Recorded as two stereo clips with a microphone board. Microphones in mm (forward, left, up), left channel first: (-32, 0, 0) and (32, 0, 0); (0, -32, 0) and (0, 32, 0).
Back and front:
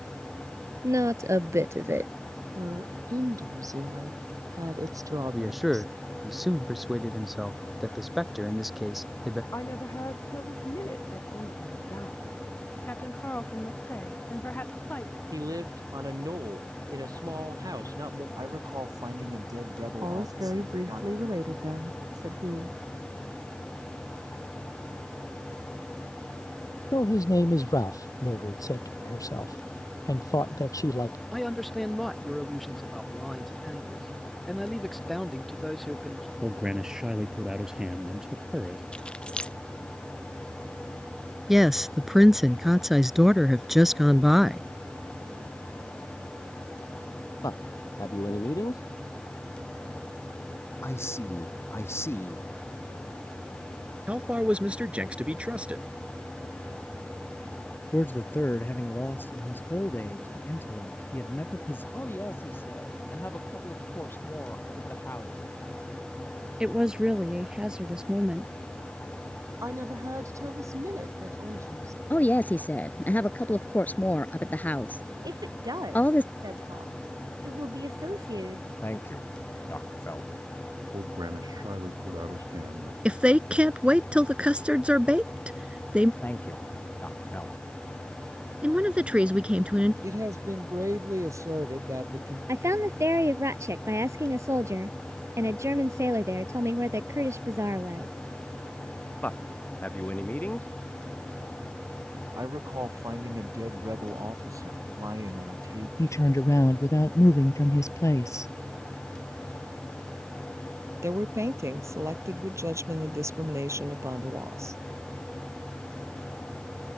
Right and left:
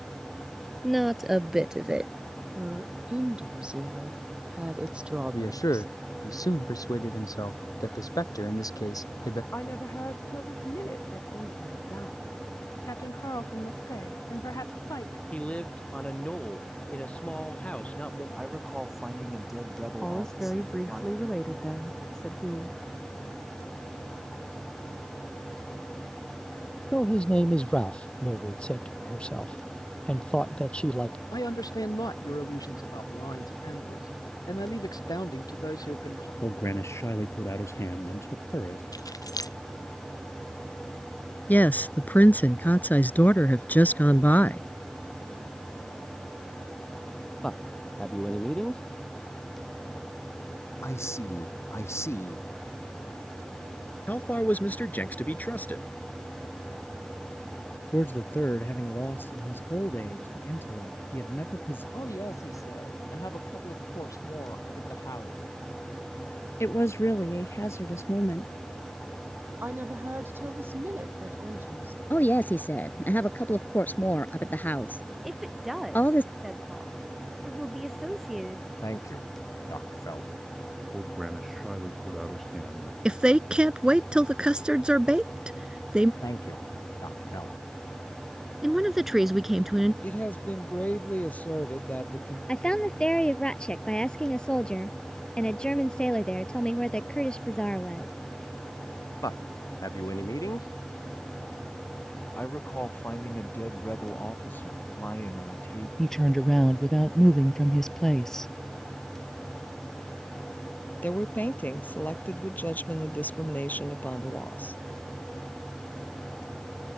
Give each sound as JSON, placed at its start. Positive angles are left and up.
{"t": 0.8, "sound": "a woman speaking", "azimuth_deg": 0}
{"t": 2.5, "sound": "a woman speaking", "azimuth_deg": 20}
{"t": 5.3, "sound": "a man speaking", "azimuth_deg": -85}
{"t": 9.5, "sound": "a woman speaking", "azimuth_deg": -140}
{"t": 12.9, "sound": "a woman speaking", "azimuth_deg": -115}
{"t": 15.3, "sound": "a man speaking", "azimuth_deg": -20}
{"t": 18.4, "sound": "a man speaking", "azimuth_deg": 5}
{"t": 20.0, "sound": "a woman speaking", "azimuth_deg": -10}
{"t": 26.9, "sound": "a man speaking", "azimuth_deg": -160}
{"t": 31.3, "sound": "a man speaking", "azimuth_deg": -90}
{"t": 36.4, "sound": "a man speaking", "azimuth_deg": -75}
{"t": 38.9, "sound": "keys jangling", "azimuth_deg": -105}
{"t": 41.5, "sound": "a woman speaking", "azimuth_deg": -80}
{"t": 47.4, "sound": "a man speaking", "azimuth_deg": -165}
{"t": 50.8, "sound": "a man speaking", "azimuth_deg": -130}
{"t": 54.1, "sound": "a man speaking", "azimuth_deg": -55}
{"t": 57.9, "sound": "a man speaking", "azimuth_deg": -135}
{"t": 61.9, "sound": "a woman speaking", "azimuth_deg": -120}
{"t": 66.6, "sound": "a woman speaking", "azimuth_deg": -75}
{"t": 69.6, "sound": "a woman speaking", "azimuth_deg": 35}
{"t": 72.1, "sound": "a woman speaking", "azimuth_deg": -130}
{"t": 75.2, "sound": "a woman speaking", "azimuth_deg": 5}
{"t": 78.8, "sound": "a man speaking", "azimuth_deg": -125}
{"t": 80.9, "sound": "a man speaking", "azimuth_deg": 0}
{"t": 83.0, "sound": "a woman speaking", "azimuth_deg": 40}
{"t": 86.2, "sound": "a man speaking", "azimuth_deg": -115}
{"t": 88.6, "sound": "a woman speaking", "azimuth_deg": 15}
{"t": 90.0, "sound": "a man speaking", "azimuth_deg": -25}
{"t": 92.5, "sound": "a woman speaking", "azimuth_deg": -15}
{"t": 99.2, "sound": "a man speaking", "azimuth_deg": -115}
{"t": 102.4, "sound": "a man speaking", "azimuth_deg": -30}
{"t": 106.0, "sound": "a woman speaking", "azimuth_deg": -170}
{"t": 111.0, "sound": "a woman speaking", "azimuth_deg": -30}